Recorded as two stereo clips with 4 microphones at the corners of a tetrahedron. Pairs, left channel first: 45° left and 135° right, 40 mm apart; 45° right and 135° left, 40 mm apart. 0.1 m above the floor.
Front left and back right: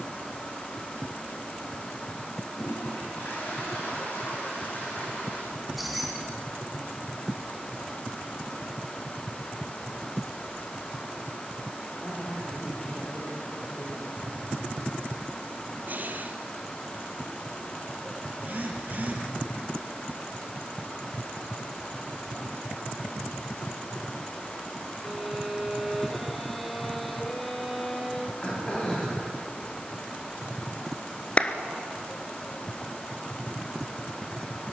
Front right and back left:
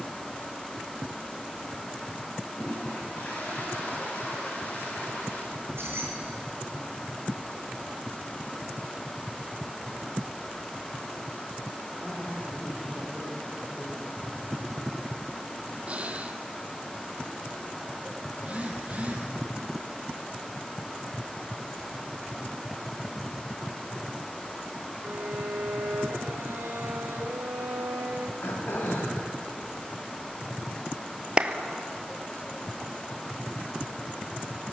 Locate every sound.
2.6 s a toilet flushing: 10° left, 8 m
5.5 s keys jangling: 135° left, 3.5 m
12.0 s a man speaking: 5° left, 8.5 m
15.9 s breathing: 175° right, 1.5 m
18.3 s a phone buzzing: straight behind, 3.5 m
25.0 s a violin: 130° left, 1.5 m
28.4 s throat clearing: 20° right, 6.5 m
31.4 s a clap: 85° left, 1.1 m